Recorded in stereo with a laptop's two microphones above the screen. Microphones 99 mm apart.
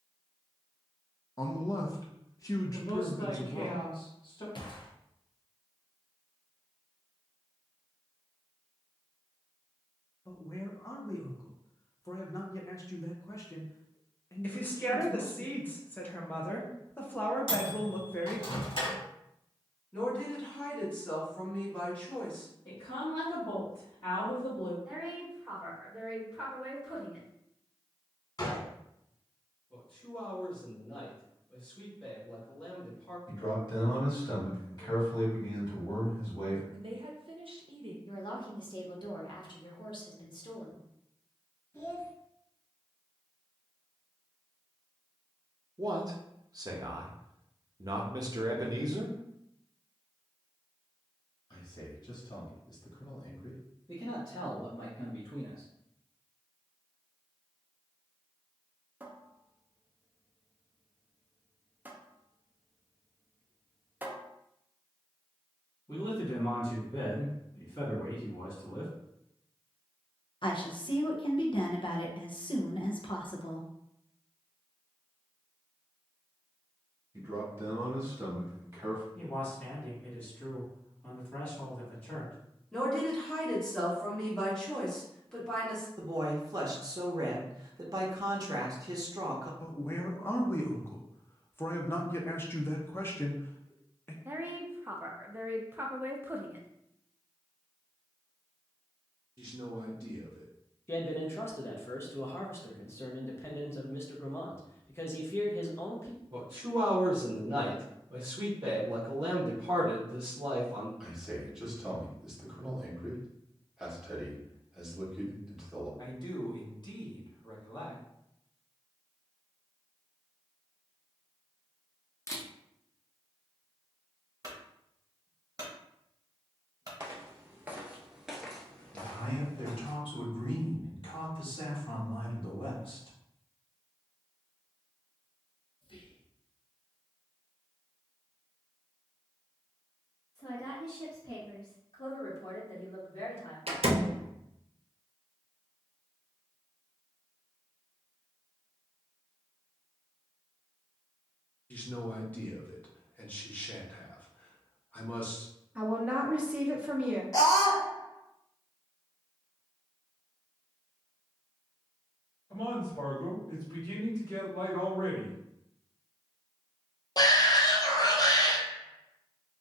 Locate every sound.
1.4 s a man speaking: 35° left (ahead or behind), 0.7 m
2.7 s a woman speaking: 60° left (ahead or behind), 1.5 m
4.5 s a gunshot: 50° left (ahead or behind), 0.5 m
10.2 s a man speaking: 30° left (ahead or behind), 0.5 m
14.4 s a woman speaking: 15° left (ahead or behind), 0.6 m
17.5 s a microwave: 55° left (ahead or behind), 1.6 m
19.9 s a woman speaking: 15° left (ahead or behind), 1.2 m
22.6 s a woman speaking: 35° left (ahead or behind), 1.3 m
24.9 s a woman speaking: 10° right (ahead or behind), 1.3 m
28.4 s a gunshot: 45° left (ahead or behind), 1.6 m
29.7 s a man speaking: 15° left (ahead or behind), 1.4 m
33.3 s a man speaking: 40° left (ahead or behind), 1.8 m
36.7 s a woman speaking: 65° right (ahead or behind), 0.7 m
38.1 s a woman speaking: 50° left (ahead or behind), 1.1 m
41.7 s a child speaking: 25° left (ahead or behind), 1.0 m
45.8 s a man speaking: 40° right (ahead or behind), 0.8 m
51.5 s a man speaking: 45° left (ahead or behind), 1.6 m
53.9 s a man speaking: 35° left (ahead or behind), 1.1 m
59.0 s a cupboard door: 20° right (ahead or behind), 0.5 m
65.9 s a man speaking: 40° left (ahead or behind), 1.9 m
70.4 s a woman speaking: 55° left (ahead or behind), 0.6 m
77.1 s a man speaking: 30° right (ahead or behind), 1.3 m
79.2 s a man speaking: 15° left (ahead or behind), 1.5 m
82.7 s a woman speaking: 5° left (ahead or behind), 1.1 m
86.0 s a man speaking: 40° right (ahead or behind), 0.8 m
89.6 s a man speaking: 25° left (ahead or behind), 0.7 m
94.2 s a woman speaking: 25° right (ahead or behind), 0.6 m
99.4 s a man speaking: 40° right (ahead or behind), 0.7 m
100.9 s a man speaking: 25° left (ahead or behind), 0.7 m
106.3 s a man speaking: 50° right (ahead or behind), 0.7 m
111.0 s a man speaking: 5° right (ahead or behind), 1.2 m
116.0 s a man speaking: 45° left (ahead or behind), 1.1 m
122.3 s a camera shutter: 30° left (ahead or behind), 0.7 m
124.4 s a clunk: 40° right (ahead or behind), 1.0 m
127.0 s footsteps: 30° right (ahead or behind), 1.2 m; by 129.9 s 35° left (ahead or behind), 1.2 m
128.9 s a man speaking: 60° left (ahead or behind), 1.4 m
135.8 s whispering: 60° left (ahead or behind), 0.7 m
140.3 s a woman speaking: 40° left (ahead or behind), 1.1 m
141.9 s a woman speaking: 65° left (ahead or behind), 1.2 m
143.7 s a door slam: 85° right, 0.7 m
151.7 s a man speaking: 15° left (ahead or behind), 0.8 m
155.8 s a woman speaking: 15° right (ahead or behind), 0.7 m
157.3 s a scream: 35° left (ahead or behind), 1.2 m
162.5 s a man speaking: 40° left (ahead or behind), 1.6 m
167.2 s a shout: 40° left (ahead or behind), 0.6 m